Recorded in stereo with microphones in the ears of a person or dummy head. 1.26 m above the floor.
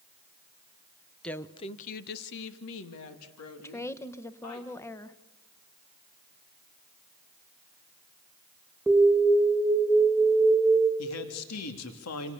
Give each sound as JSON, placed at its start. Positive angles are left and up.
{"t": 1.2, "sound": "a woman speaking", "side_deg": 5, "distance_m": 1.1}
{"t": 3.6, "sound": "a woman speaking", "side_deg": 15, "distance_m": 0.9}
{"t": 8.9, "sound": "an alarm", "side_deg": -5, "distance_m": 3.0}
{"t": 11.0, "sound": "a man speaking", "side_deg": 75, "distance_m": 2.5}